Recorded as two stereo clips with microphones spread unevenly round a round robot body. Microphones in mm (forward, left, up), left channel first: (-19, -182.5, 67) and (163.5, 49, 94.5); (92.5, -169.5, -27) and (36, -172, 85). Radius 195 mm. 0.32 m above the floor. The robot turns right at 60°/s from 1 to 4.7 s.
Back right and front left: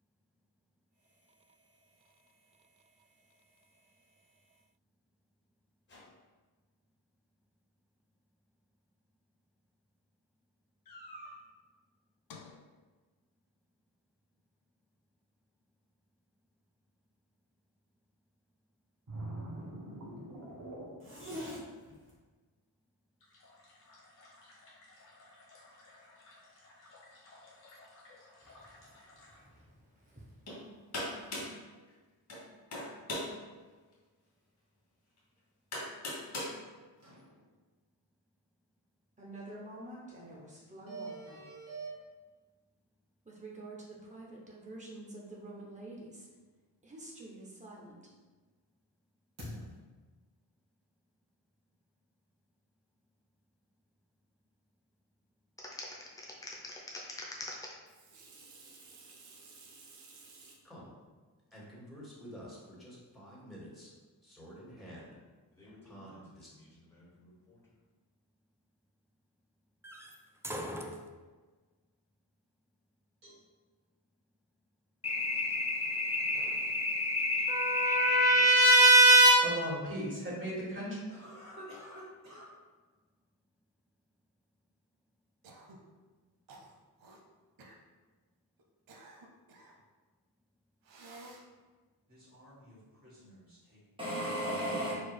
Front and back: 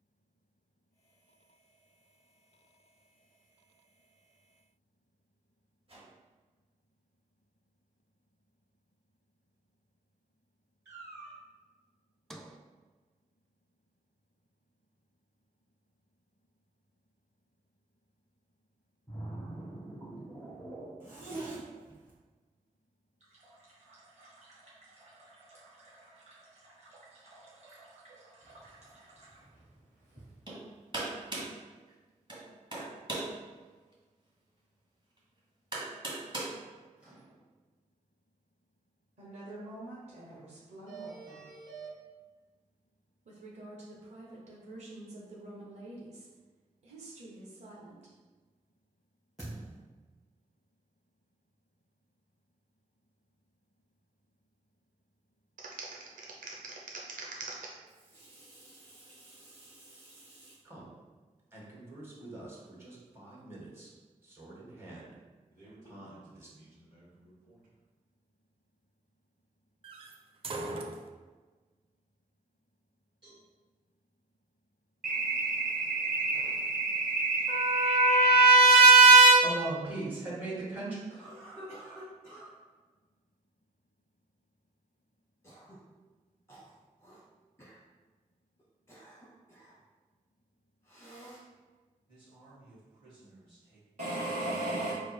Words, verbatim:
Another moment and it was flow over. With regard to the private diversions of the Roman ladies, history is silent. Come and converse with us for just five minutes, sword in hand. They were time to this meet an American reporter. Peace had made the country. This army of prisoners take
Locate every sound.
5.9 s a whoosh: 100° right, 1.5 m
10.8 s a cat meowing: 130° right, 2 m
12.3 s a sliding door: 110° right, 0.5 m
19.1 s a splash: 20° left, 0.9 m
21.0 s a zipper: 10° left, 1.5 m
23.2 s a running tap: 165° right, 1.3 m
28.4 s keys jangling: 110° left, 0.8 m
30.5 s hammering: 115° right, 2 m
37.0 s a microwave: 30° left, 1.3 m
39.2 s a woman speaking: 85° left, 1.1 m
40.9 s a doorbell: 55° left, 1.6 m
43.2 s a woman speaking: 80° left, 0.8 m
49.4 s a thud: 100° left, 2 m
55.6 s a clap: 165° right, 0.7 m
57.9 s a running tap: 50° left, 0.8 m
60.6 s a man speaking: 45° right, 1.8 m
65.5 s a man speaking: 165° left, 1.5 m
69.8 s a door slam: 35° right, 0.5 m
73.2 s a cowbell: 85° left, 2 m
75.0 s an alarm: 135° right, 0.6 m
77.5 s a trumpet: 15° right, 1.5 m
79.4 s a woman speaking: 10° left, 1.9 m
81.1 s a cough: 45° left, 1.8 m
85.4 s throat clearing: 40° left, 0.6 m
92.1 s a man speaking: 25° left, 1.6 m
94.0 s a drill: 110° left, 1.3 m